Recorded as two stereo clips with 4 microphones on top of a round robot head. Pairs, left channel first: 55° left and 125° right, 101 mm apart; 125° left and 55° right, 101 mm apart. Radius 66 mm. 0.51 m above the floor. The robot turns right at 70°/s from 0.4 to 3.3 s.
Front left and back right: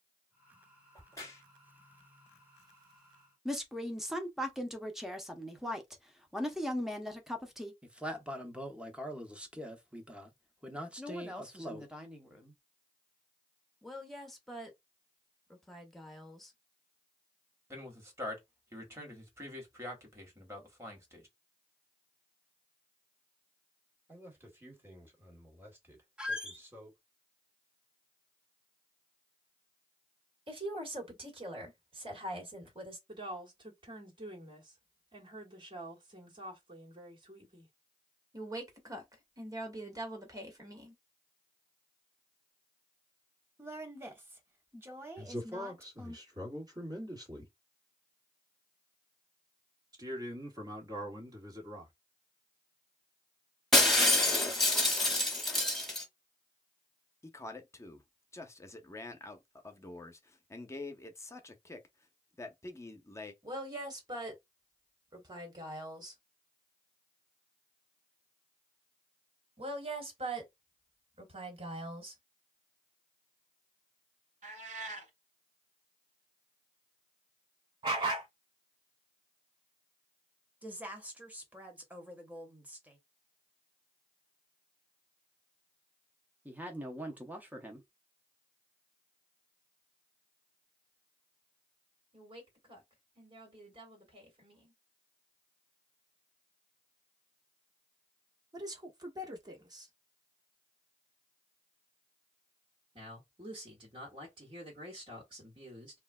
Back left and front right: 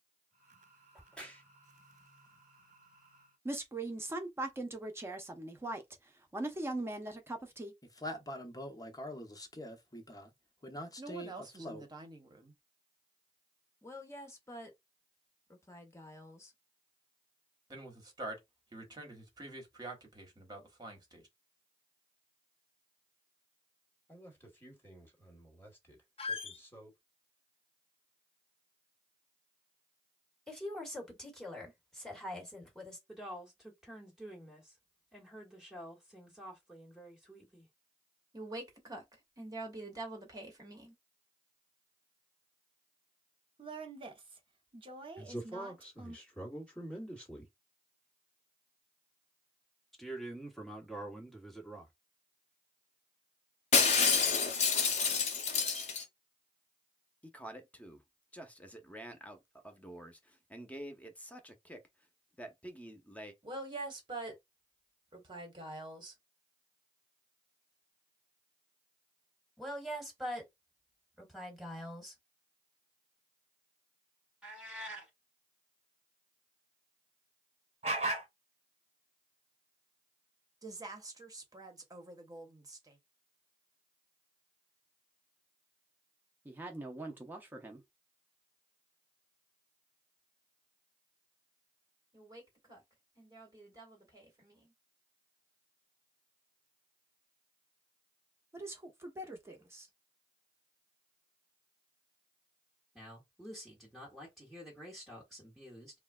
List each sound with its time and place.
0.9 s a crack: 40° left, 1.4 m; by 1.4 s 75° left, 1.4 m
3.5 s a woman speaking: 45° right, 0.7 m
7.8 s a man speaking: 160° left, 0.8 m
11.0 s a woman speaking: 50° right, 1.0 m
13.8 s a woman speaking: 140° left, 1.0 m
17.7 s a man speaking: 80° right, 1.3 m
24.1 s a man speaking: straight behind, 1.6 m
26.2 s a squeak: 150° left, 0.6 m
30.5 s a woman speaking: 150° right, 1.7 m
33.1 s a woman speaking: 135° right, 1.5 m
38.3 s a woman speaking: 90° right, 1.2 m
43.6 s a woman speaking: 65° right, 1.0 m
45.2 s a man speaking: 160° right, 1.8 m
49.9 s a man speaking: 145° right, 1.4 m
53.7 s breaking glass: 140° left, 0.8 m
57.2 s a man speaking: 65° left, 0.7 m
63.4 s a woman speaking: 85° right, 1.5 m
69.6 s a woman speaking: 140° right, 1.7 m
74.4 s a cat meowing: 135° right, 1.5 m
77.8 s a dog barking: 80° right, 1.4 m
80.6 s a woman speaking: 65° right, 1.0 m
86.5 s a woman speaking: 85° right, 0.6 m
92.1 s a woman speaking: 100° right, 1.5 m
98.5 s a woman speaking: 105° right, 1.2 m
103.0 s a man speaking: 145° right, 1.3 m